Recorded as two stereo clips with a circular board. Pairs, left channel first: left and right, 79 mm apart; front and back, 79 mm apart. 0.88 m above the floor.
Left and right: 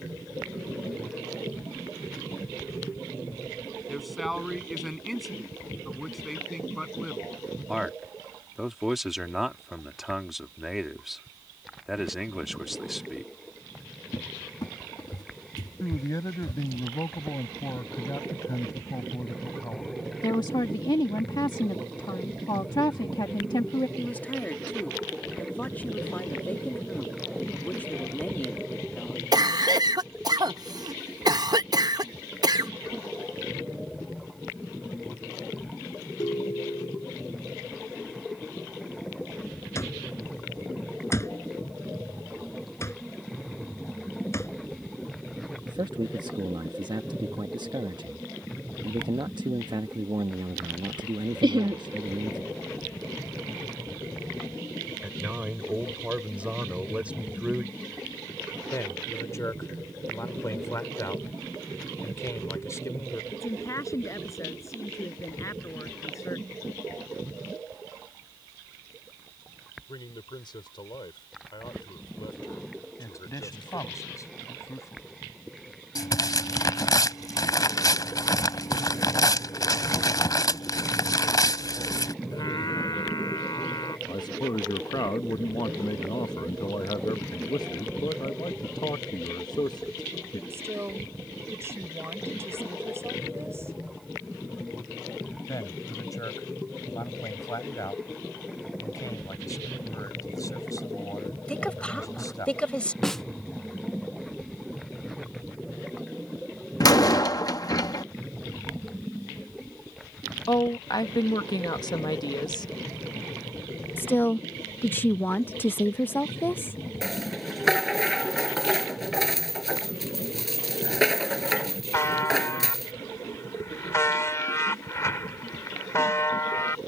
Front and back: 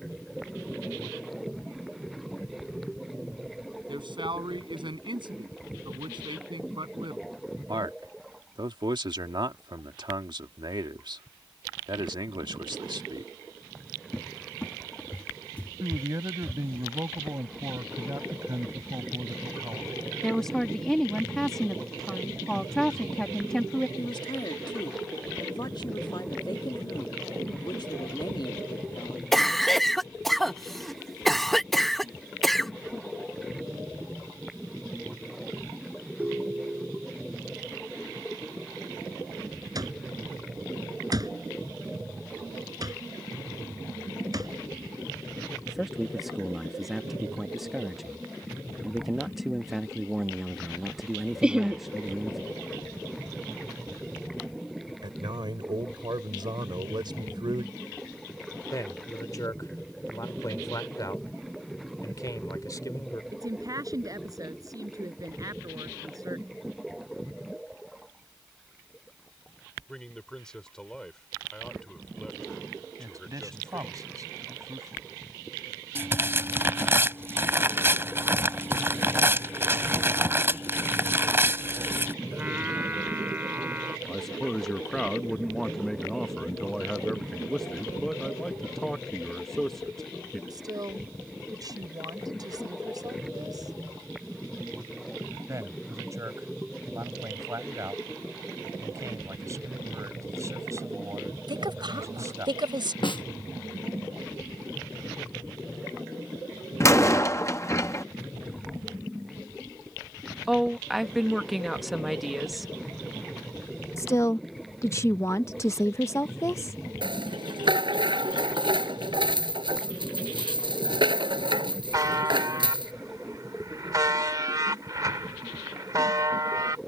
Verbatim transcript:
His salary is an incident of which they think but little. Mark, those voices are not from the tongues of natives. That is English which they speak. The editor being revocable and poor could not pretend to full political power. There was hardly anyone passing at the time. All traffic had been temporary. He was tired, too, and thought she would find a vacant room, in which there were many of them. The first week of school life is apt to be quite discouraging, and we cannot too emphatically warn the young girl not to do anything rash or meaningful. At nine, old Parvenzano lets me through. Then, with a jerk, the monoplane flattened out and came like a skimming brook. Its impassioned episodes seem to have been afterward uncertain. Bringing the princess to life, I ought to have left her. Expedition promises to be fruitful. I suppose your crowd wouldn't want to make an offer until I have everything listed, but I'd like to talk to your associates. Still, did she want to save herself for this? Then, with a jerk, the monoplane flattened out and came like a skimming bird to the surface of the water. Think of Papa. Think of his... Oh, I've been working out some ideas. Still, did she want to save herself this?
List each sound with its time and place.
3.9 s a man speaking: straight behind
7.7 s a man speaking: 175° right
14.1 s a cupboard door: 70° left
15.8 s a man speaking: 135° left
20.2 s a woman speaking: 80° left
24.0 s a woman speaking: 20° left
29.3 s a cough: 90° right
36.2 s a ringtone: 110° left
39.8 s an alarm clock: 140° left
45.6 s a man speaking: 95° right
51.4 s laughter: 100° right
55.0 s a man speaking: 165° right
58.7 s a man speaking: 40° left
63.3 s a woman speaking: 140° left
69.9 s a man speaking: 80° left
73.0 s a man speaking: 135° left
76.0 s tearing paper: 120° left
82.3 s singing: 115° left
84.1 s a man speaking: 85° left
90.5 s a woman speaking: 145° right
95.5 s a man speaking: 130° left
101.5 s a woman speaking: 165° left
103.0 s a snare drum: 5° left
106.8 s a door slam: 50° left
110.5 s a woman speaking: 90° left
114.0 s a woman speaking: 35° left
117.0 s a rattle: straight behind
121.9 s a buzzer: 140° left